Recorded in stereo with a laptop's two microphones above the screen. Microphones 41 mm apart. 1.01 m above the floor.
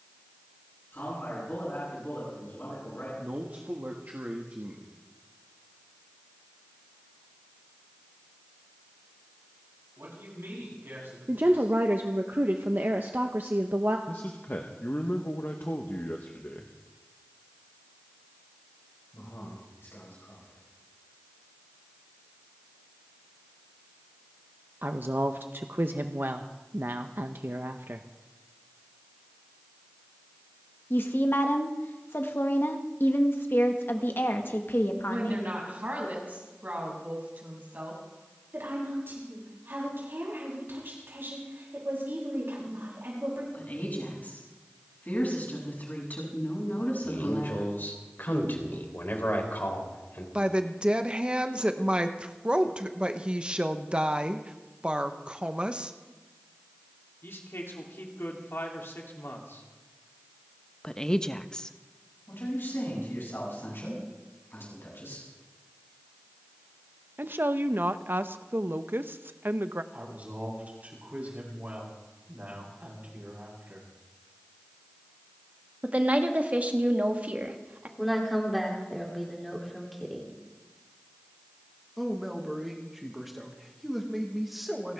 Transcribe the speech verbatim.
Notes for lecture eighteen. The gentle riders were recruited from the aristocracy of the wild. Missus Pet, you remember what I told you yesterday? Mahoney, he's got his card. I resolved to quiz him well, now and hereafter. You see, madam, said Florina, even the spirits of the air take pity upon me. When they're not harlots, growled Wolf to himself. But I not to you. Have a care how you touch the treasure that was evilly come by, and will bring. But Ajax, fiercest of the three, took no notice of the angels come to me whenever I call. And by the dead hands at my throat, but he shall die, Barcomas. These cakes will keep good five or six months. But Ajax. What are you saying to yourself, Sancho? Asked the Duchess. And shall you not ask the locusts and the gra- I resolved to quiz him well, now and hereafter. But the Knight of the Fish knew no fear. When I come back, there'll be the note from Kitty. Oh, Melbury, she burst out, you have made me so unhappy.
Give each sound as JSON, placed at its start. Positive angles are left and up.
{"t": 0.9, "sound": "a man speaking", "side_deg": 55, "distance_m": 9.5}
{"t": 3.2, "sound": "a man speaking", "side_deg": -50, "distance_m": 1.7}
{"t": 10.0, "sound": "a man speaking", "side_deg": -85, "distance_m": 9.0}
{"t": 11.3, "sound": "a woman speaking", "side_deg": -55, "distance_m": 0.8}
{"t": 14.1, "sound": "a man speaking", "side_deg": 55, "distance_m": 1.0}
{"t": 19.1, "sound": "a man speaking", "side_deg": 80, "distance_m": 4.0}
{"t": 24.8, "sound": "a woman speaking", "side_deg": -65, "distance_m": 0.7}
{"t": 30.9, "sound": "a woman speaking", "side_deg": 65, "distance_m": 1.5}
{"t": 35.0, "sound": "a woman speaking", "side_deg": -45, "distance_m": 6.0}
{"t": 38.5, "sound": "a woman speaking", "side_deg": -65, "distance_m": 8.0}
{"t": 43.5, "sound": "a woman speaking", "side_deg": 45, "distance_m": 7.0}
{"t": 47.0, "sound": "a man speaking", "side_deg": 60, "distance_m": 3.5}
{"t": 50.4, "sound": "a woman speaking", "side_deg": -25, "distance_m": 0.8}
{"t": 57.2, "sound": "a man speaking", "side_deg": 80, "distance_m": 3.0}
{"t": 60.8, "sound": "a woman speaking", "side_deg": 15, "distance_m": 0.9}
{"t": 62.3, "sound": "a man speaking", "side_deg": 70, "distance_m": 7.0}
{"t": 67.2, "sound": "a woman speaking", "side_deg": -65, "distance_m": 0.8}
{"t": 69.9, "sound": "a woman speaking", "side_deg": -45, "distance_m": 8.0}
{"t": 75.8, "sound": "a woman speaking", "side_deg": -40, "distance_m": 1.2}
{"t": 78.0, "sound": "a woman speaking", "side_deg": 0, "distance_m": 3.0}
{"t": 82.0, "sound": "a man speaking", "side_deg": -5, "distance_m": 1.3}